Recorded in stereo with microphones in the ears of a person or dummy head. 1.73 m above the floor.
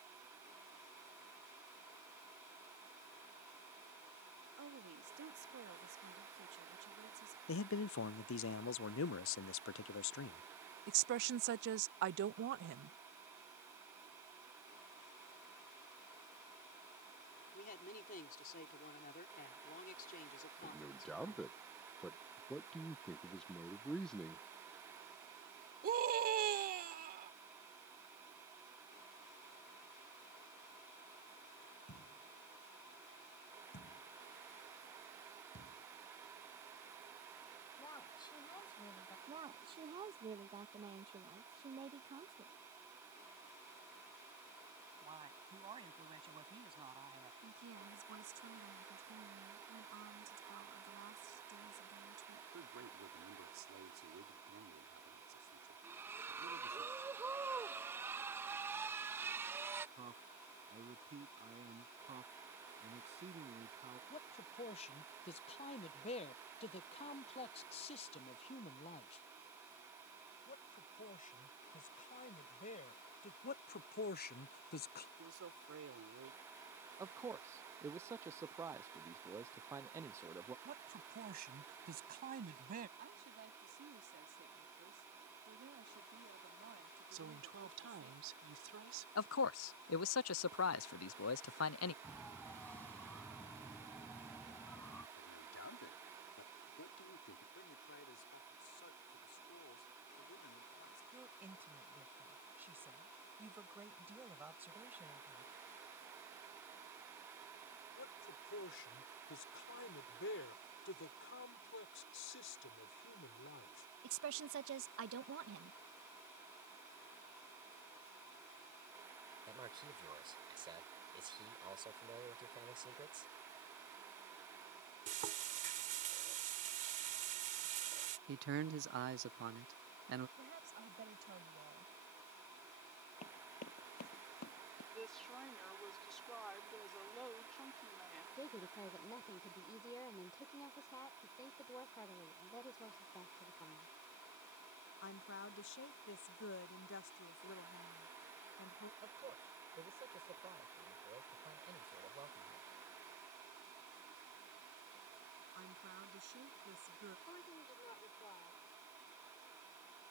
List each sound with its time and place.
4.6 s a woman speaking: 85° right
7.5 s a man speaking: 70° left (ahead or behind)
10.9 s a woman speaking: 65° right (ahead or behind)
17.5 s a man speaking: 50° left (ahead or behind)
20.6 s a man speaking: centre (ahead or behind)
25.8 s a scream: 55° right (ahead or behind)
31.9 s a thud: 55° left (ahead or behind)
37.8 s a woman speaking: 20° left (ahead or behind)
39.3 s a woman speaking: 30° right (ahead or behind)
45.0 s a man speaking: 35° right (ahead or behind)
47.4 s a woman speaking: 80° right
52.5 s a man speaking: 75° right (ahead or behind)
55.8 s a splash: 20° right (ahead or behind)
60.0 s a man speaking: 40° right (ahead or behind)
64.1 s a man speaking: 40° left (ahead or behind)
70.5 s a man speaking: 40° left (ahead or behind)
73.4 s a man speaking: 50° left (ahead or behind)
75.2 s a man speaking: 85° right
77.0 s a man speaking: 10° right (ahead or behind)
80.7 s a man speaking: 55° right (ahead or behind)
83.0 s a woman speaking: 60° right (ahead or behind)
87.1 s a woman speaking: 75° right (ahead or behind)
89.2 s a man speaking: 80° left
92.0 s a siren: 5° left (ahead or behind); by 95.1 s 10° left (ahead or behind)
95.2 s a man speaking: 85° left
97.5 s a man speaking: 60° left (ahead or behind)
101.1 s a woman speaking: 15° right (ahead or behind)
108.0 s a man speaking: 65° left (ahead or behind)
114.0 s a woman speaking: 75° right (ahead or behind)
119.5 s a man speaking: 30° right (ahead or behind)
125.1 s frying: 45° right (ahead or behind)
128.3 s a man speaking: 60° right (ahead or behind)
130.4 s a woman speaking: 60° right (ahead or behind)
133.2 s running footsteps: 35° left (ahead or behind); by 134.8 s 55° left (ahead or behind)
134.9 s a woman speaking: centre (ahead or behind)
138.3 s a woman speaking: 20° left (ahead or behind)
145.0 s a woman speaking: 65° left (ahead or behind)
149.0 s a man speaking: 35° right (ahead or behind)
155.6 s a woman speaking: 65° right (ahead or behind)
157.3 s a woman speaking: 25° left (ahead or behind)